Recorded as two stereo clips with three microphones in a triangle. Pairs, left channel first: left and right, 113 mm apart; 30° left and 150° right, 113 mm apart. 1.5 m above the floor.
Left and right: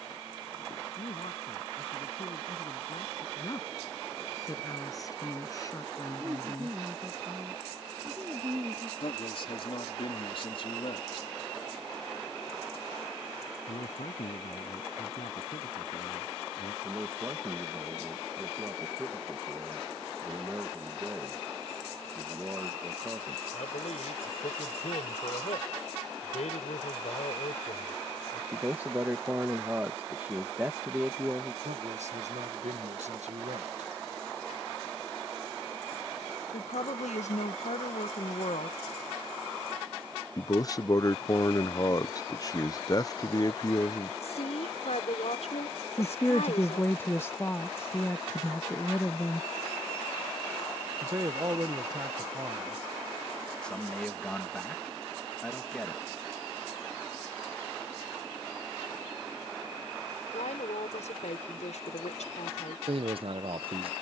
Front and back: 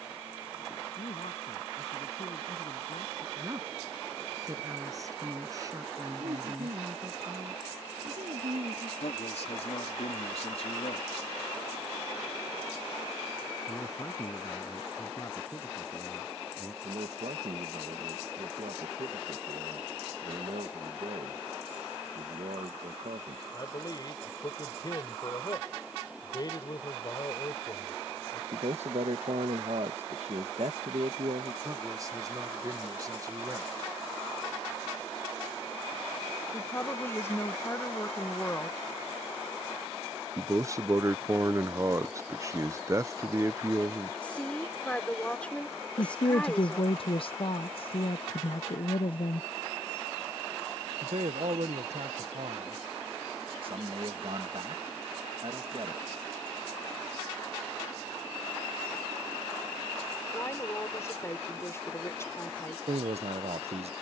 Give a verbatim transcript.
I like that. If you repeat it into the back, it is being shut down by them. Douglas has not been here since you left. The more frightening about it, we've got the typical for that. The most frightening about it is it's not the typical for an American today with large or coffin. I believe a crooked pin for a hook, dated with a vile earthquake. She goes to better farm and hard, but she is deaf to the appeals of Douglas has not been here since you left. There probably is no harder work in the world. She boasts about her corn and hogs, but she is deaf to the appeals of... See, cried the watchman. He feared to give way to his thoughts. He could not get rid of them. But they have already attacked the farms. Some may have gone back. I don't get it. Brian the Wall does a bacon dish with a rich pie. Taylor was not at all pleased.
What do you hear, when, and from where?
1.0 s a man speaking: 55° left
3.4 s a woman speaking: 150° left
6.2 s a woman speaking: 155° right
9.0 s a man speaking: 55° left
13.7 s a man speaking: 85° left
16.8 s a man speaking: 160° right
23.5 s a man speaking: 80° left
28.5 s a man speaking: 160° right
31.6 s a man speaking: 90° right
36.5 s a woman speaking: 100° left
40.4 s a man speaking: 150° left
44.2 s a woman speaking: 110° left
46.0 s a woman speaking: 25° left
51.0 s a man speaking: 145° right
53.6 s a man speaking: 170° left
60.3 s a woman speaking: 95° left
62.9 s a man speaking: 130° right